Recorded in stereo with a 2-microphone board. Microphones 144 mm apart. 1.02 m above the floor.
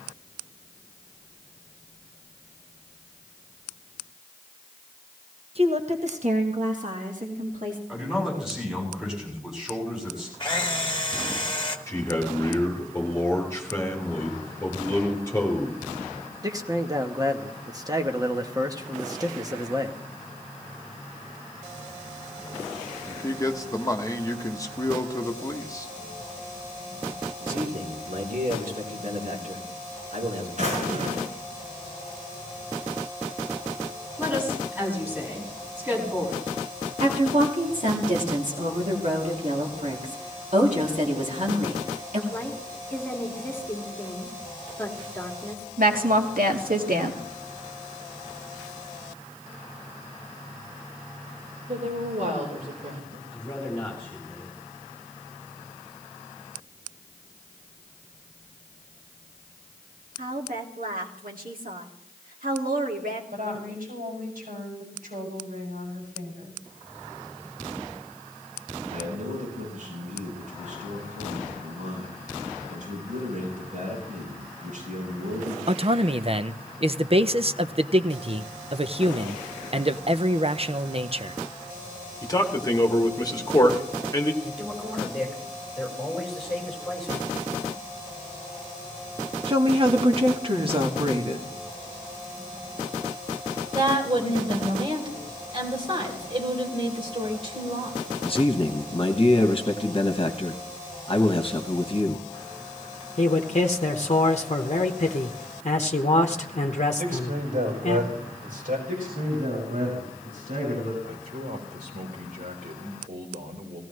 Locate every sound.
5.5 s a woman speaking: 45° right (ahead or behind), 1.0 m; by 7.8 s 70° right (ahead or behind), 2 m
7.9 s a man speaking: 5° right (ahead or behind), 7 m
10.4 s a camera shutter: 35° left (ahead or behind), 1.1 m
11.9 s a man speaking: 20° left (ahead or behind), 4 m
16.4 s a man speaking: 25° right (ahead or behind), 1.1 m
23.1 s a man speaking: 25° left (ahead or behind), 1.1 m
27.4 s a man speaking: 75° right (ahead or behind), 3 m
30.6 s a drawer: 60° right (ahead or behind), 6 m
34.2 s a woman speaking: 10° right (ahead or behind), 6.5 m
37.0 s a woman speaking: 60° right (ahead or behind), 2.5 m
42.3 s a woman speaking: 15° left (ahead or behind), 2 m
45.8 s a woman speaking: 80° right, 1.7 m
51.7 s a woman speaking: 75° right (ahead or behind), 4 m
53.3 s a man speaking: 15° left (ahead or behind), 3 m
60.2 s a woman speaking: 80° right, 2 m
63.3 s a woman speaking: 85° right, 6 m
68.9 s a man speaking: 60° right (ahead or behind), 10 m
75.7 s a man speaking: 45° right (ahead or behind), 0.5 m
82.2 s a man speaking: 25° left (ahead or behind), 1.5 m
84.4 s a man speaking: centre (ahead or behind), 5 m
89.5 s a woman speaking: 40° right (ahead or behind), 1.5 m
93.7 s a woman speaking: 35° right (ahead or behind), 3.5 m
98.2 s a man speaking: 40° left (ahead or behind), 1.2 m
103.2 s a man speaking: 50° left (ahead or behind), 0.9 m
107.0 s a man speaking: 85° right, 5 m
108.9 s a man speaking: 80° right, 4.5 m
111.0 s a man speaking: 80° right, 3 m